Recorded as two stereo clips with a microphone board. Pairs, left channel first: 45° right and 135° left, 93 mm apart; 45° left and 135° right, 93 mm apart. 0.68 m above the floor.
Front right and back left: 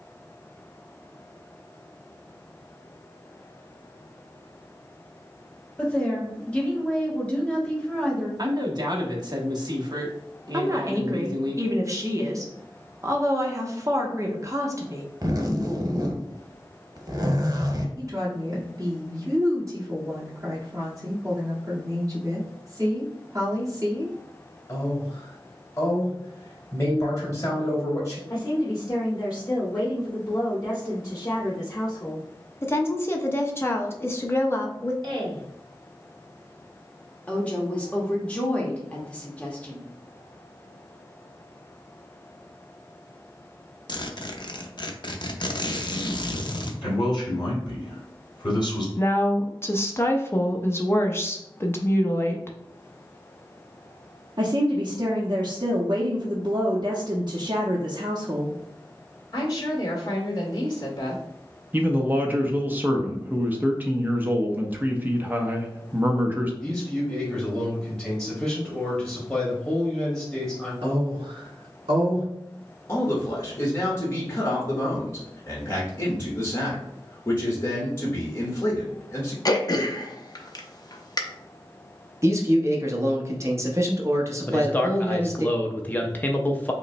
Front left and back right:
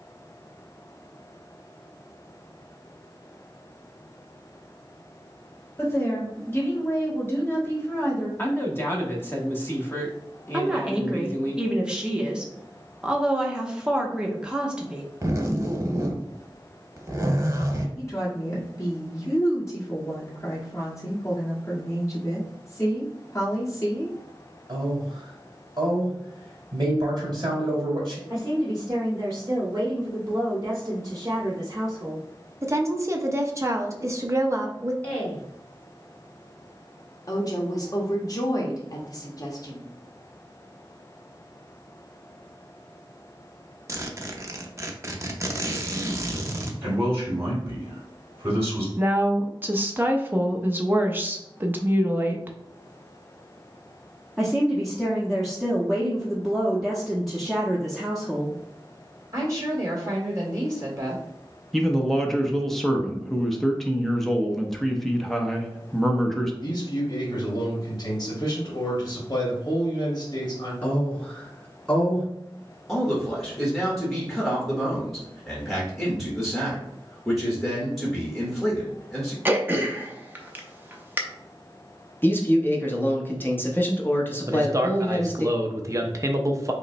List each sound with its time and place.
5.8 s a woman speaking: 15° left, 1.2 m
8.4 s a man speaking: 105° left, 1.0 m
10.5 s a woman speaking: 150° left, 0.8 m
15.2 s a zipper: 175° left, 0.8 m
18.0 s a woman speaking: 90° left, 1.6 m
24.7 s a man speaking: 100° right, 2 m
28.3 s a woman speaking: 90° right, 1.8 m
32.6 s a woman speaking: 95° right, 0.6 m
35.0 s a woman speaking: 110° left, 2.5 m
37.3 s a woman speaking: 25° left, 0.8 m
43.9 s a zipper: 80° right, 0.6 m
46.8 s a man speaking: 75° right, 2.5 m
49.0 s a woman speaking: 80° right, 0.5 m
54.4 s a woman speaking: 135° left, 0.7 m
59.3 s a woman speaking: 85° right, 1.9 m
61.7 s a man speaking: 120° left, 0.6 m
66.6 s a man speaking: 35° left, 1.1 m
70.8 s a man speaking: 115° left, 1.8 m
72.9 s a man speaking: 40° right, 1.2 m
79.5 s throat clearing: 70° right, 0.6 m
82.2 s a man speaking: 95° left, 0.7 m
84.5 s a man speaking: 105° right, 0.6 m